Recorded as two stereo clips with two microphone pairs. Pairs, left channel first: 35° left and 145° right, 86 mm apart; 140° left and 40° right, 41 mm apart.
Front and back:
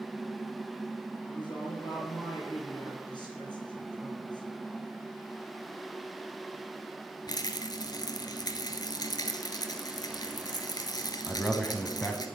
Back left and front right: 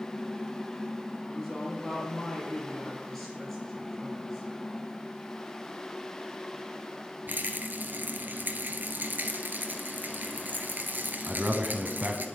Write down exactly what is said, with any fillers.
He's all about my ignorant disgusting. I'd rather him back.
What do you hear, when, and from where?
1.3 s a woman speaking: 55° left, 4 m
7.3 s a rattle: 5° right, 1.4 m
11.3 s a man speaking: 35° right, 1.0 m